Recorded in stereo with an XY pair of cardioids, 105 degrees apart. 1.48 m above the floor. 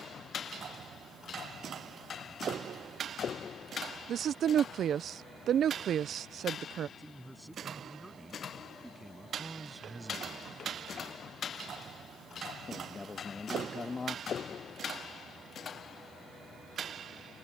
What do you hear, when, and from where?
4.1 s a woman speaking: 55° right
7.0 s a man speaking: straight ahead
9.4 s a man speaking: 20° right
12.7 s a man speaking: 30° left